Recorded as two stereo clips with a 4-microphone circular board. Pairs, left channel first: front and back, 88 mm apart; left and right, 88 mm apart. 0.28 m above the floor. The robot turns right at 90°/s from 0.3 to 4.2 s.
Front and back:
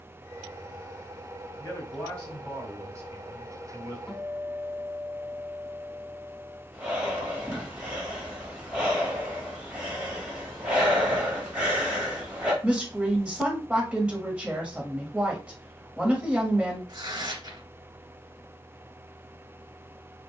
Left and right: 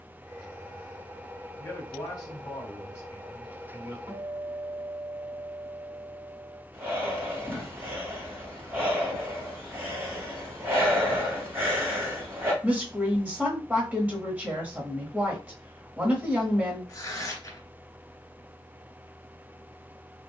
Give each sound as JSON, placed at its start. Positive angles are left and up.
{"t": 1.6, "sound": "a man speaking", "azimuth_deg": 20, "distance_m": 2.0}
{"t": 4.1, "sound": "a guitar", "azimuth_deg": -85, "distance_m": 1.7}
{"t": 6.7, "sound": "breathing", "azimuth_deg": -120, "distance_m": 1.5}
{"t": 12.6, "sound": "a woman speaking", "azimuth_deg": -130, "distance_m": 1.3}
{"t": 16.9, "sound": "tearing paper", "azimuth_deg": 140, "distance_m": 1.8}